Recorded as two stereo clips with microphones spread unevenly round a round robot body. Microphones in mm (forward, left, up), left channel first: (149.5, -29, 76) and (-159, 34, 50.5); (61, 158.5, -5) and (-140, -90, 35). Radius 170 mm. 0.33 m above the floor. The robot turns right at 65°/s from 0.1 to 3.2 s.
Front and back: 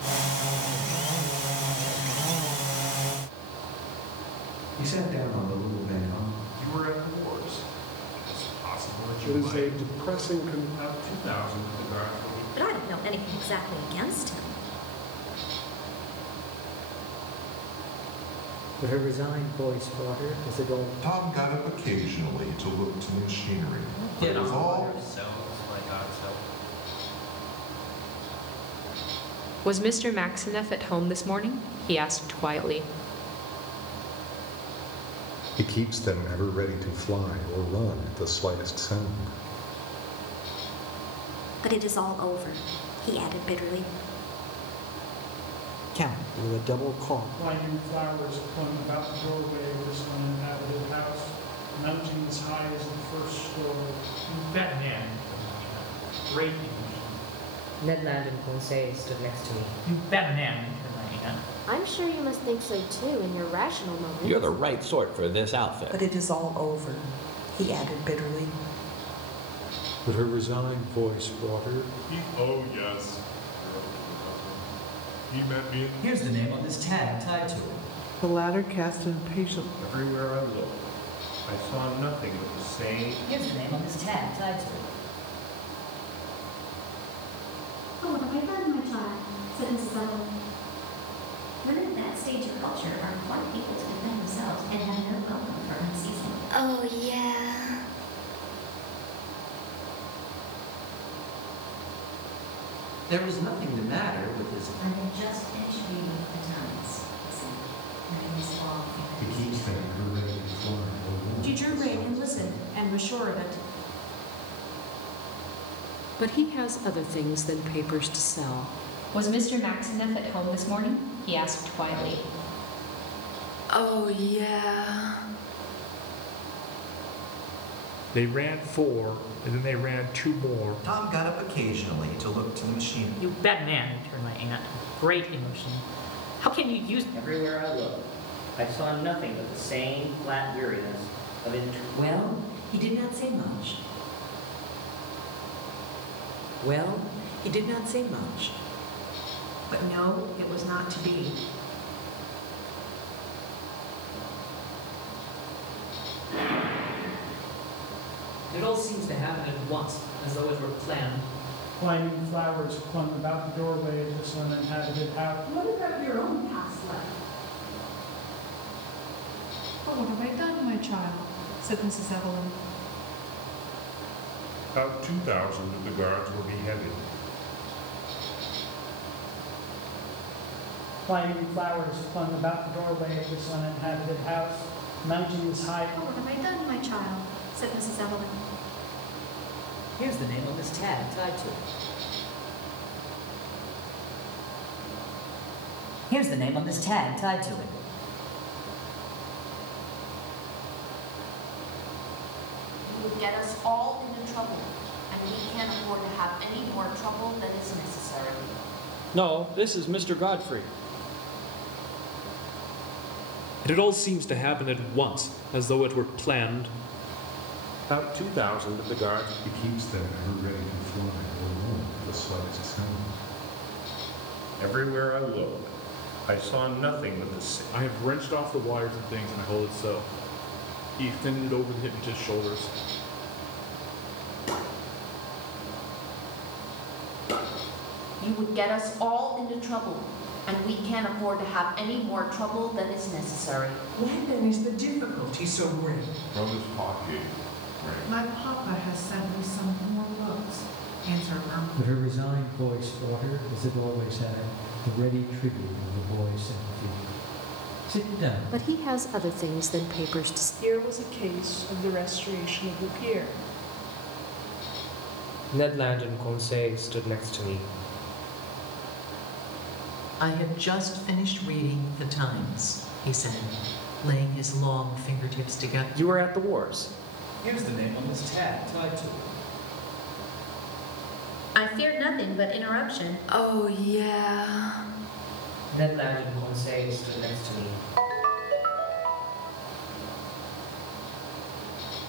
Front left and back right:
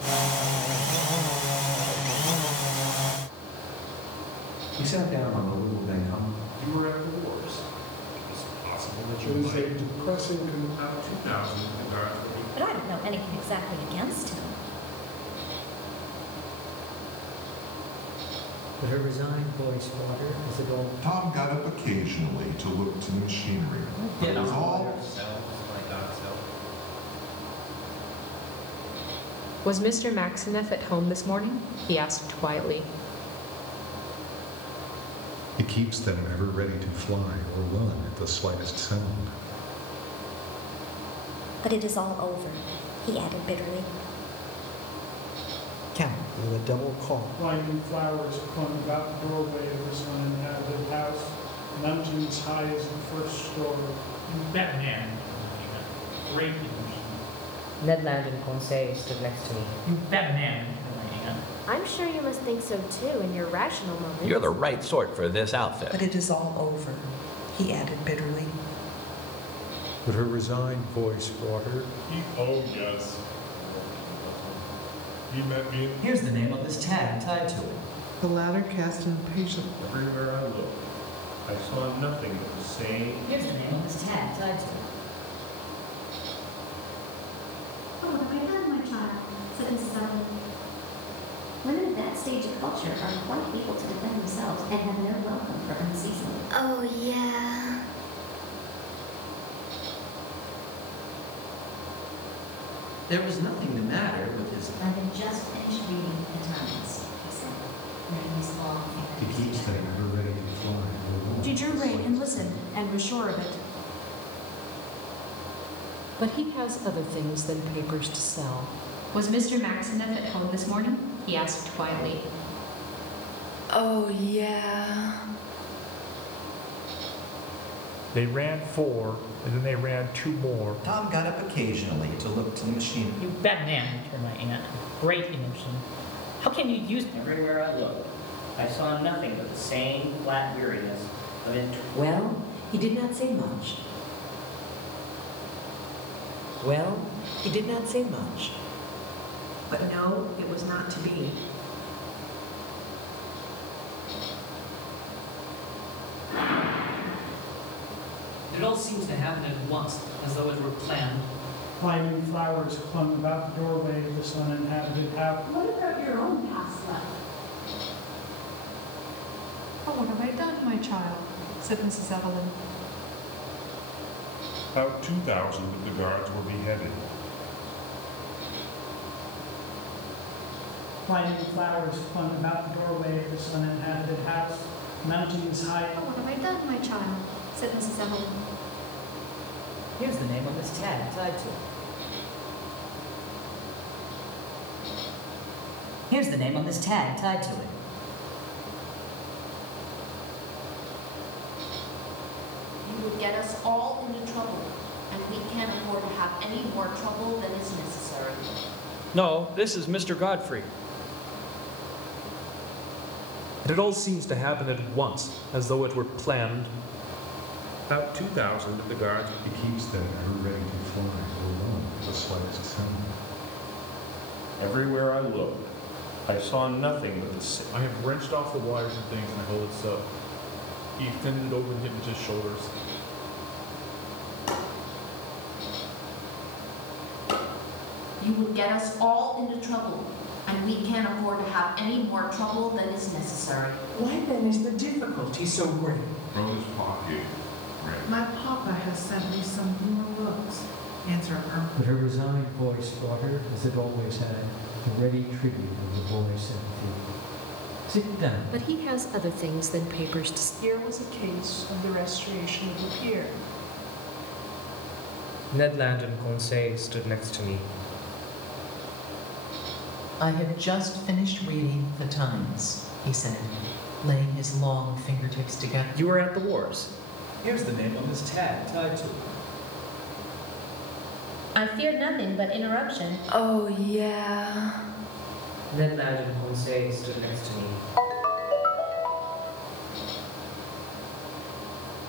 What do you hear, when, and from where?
4.8 s a man speaking: 110° left, 8 m
6.6 s a man speaking: 165° left, 4 m
9.3 s a man speaking: 85° left, 1.4 m
10.8 s a man speaking: 65° left, 5 m
12.5 s a woman speaking: 55° right, 1.5 m
18.8 s a man speaking: 120° right, 1.3 m
21.0 s a man speaking: 160° left, 3.5 m
24.0 s a man speaking: 55° right, 1.8 m
29.6 s a woman speaking: 90° left, 0.9 m
35.6 s a man speaking: 90° right, 1.4 m
41.6 s a woman speaking: 5° right, 1.1 m
46.0 s a man speaking: 50° left, 0.9 m
47.4 s a man speaking: 115° left, 8 m
54.3 s a man speaking: 115° left, 5 m
57.8 s a man speaking: 130° left, 1.1 m
59.9 s a man speaking: 100° right, 3 m
61.7 s a woman speaking: 115° left, 1.3 m
64.2 s a man speaking: 130° left, 0.9 m
65.9 s a woman speaking: 95° left, 1.4 m
70.1 s a man speaking: 115° left, 1.3 m
72.1 s a man speaking: straight ahead, 1.5 m
76.0 s a man speaking: 145° right, 4 m
78.2 s a woman speaking: 100° right, 1.0 m
79.8 s a man speaking: 110° right, 3 m
83.3 s a man speaking: 165° right, 5 m
88.0 s a woman speaking: 40° left, 3.5 m
91.6 s a woman speaking: 145° left, 6 m
96.5 s a woman speaking: 165° right, 1.3 m
103.1 s a woman speaking: 110° left, 3.5 m
104.8 s a woman speaking: 120° left, 8 m
109.2 s a man speaking: 45° left, 3 m
111.4 s a woman speaking: 130° left, 3 m
116.2 s a woman speaking: 50° right, 1.0 m
119.1 s a woman speaking: 85° right, 3 m
123.7 s a woman speaking: 15° left, 1.0 m
128.1 s a man speaking: 10° right, 0.9 m
130.8 s a man speaking: 165° left, 2.5 m
133.2 s a man speaking: straight ahead, 1.0 m
137.1 s a man speaking: 85° left, 6 m
141.9 s a woman speaking: 135° left, 5.5 m
146.6 s a woman speaking: 165° left, 1.6 m
149.7 s a woman speaking: 160° right, 4 m
156.3 s a whoosh: 100° left, 2 m
158.5 s a man speaking: 70° left, 7 m
161.8 s a man speaking: 95° left, 8.5 m
165.5 s a woman speaking: 90° left, 6 m
169.9 s a woman speaking: 130° right, 2.5 m
174.8 s a man speaking: 115° left, 2 m
181.1 s a man speaking: 85° left, 2 m
186.0 s a woman speaking: 150° right, 2.5 m
190.0 s a man speaking: 35° right, 1.4 m
196.1 s a man speaking: 95° right, 2.5 m
202.8 s a woman speaking: 160° left, 4 m
209.1 s a man speaking: 125° left, 0.9 m
213.7 s a man speaking: 45° right, 0.8 m
217.9 s a man speaking: 145° right, 1.3 m
219.4 s a man speaking: 145° right, 3.5 m
224.6 s a man speaking: 120° left, 1.9 m
227.7 s a man speaking: 65° right, 1.0 m
234.5 s chopping: 55° left, 5 m
238.2 s a woman speaking: 80° left, 2.5 m
243.9 s a woman speaking: 125° left, 8 m
246.3 s a man speaking: 90° left, 2.5 m
248.1 s a woman speaking: 110° left, 5 m
251.8 s a man speaking: 135° right, 2 m
258.5 s a woman speaking: 145° right, 0.8 m
260.6 s a woman speaking: 140° right, 1.9 m
265.5 s a man speaking: 55° left, 1.3 m
270.2 s a woman speaking: 15° right, 1.8 m
275.9 s a man speaking: 155° right, 1.2 m
277.4 s a man speaking: 175° right, 6.5 m
281.6 s a woman speaking: 55° right, 1.8 m
283.3 s a woman speaking: 20° right, 1.0 m
285.7 s a man speaking: 175° right, 5 m
288.0 s a ringtone: 125° left, 1.2 m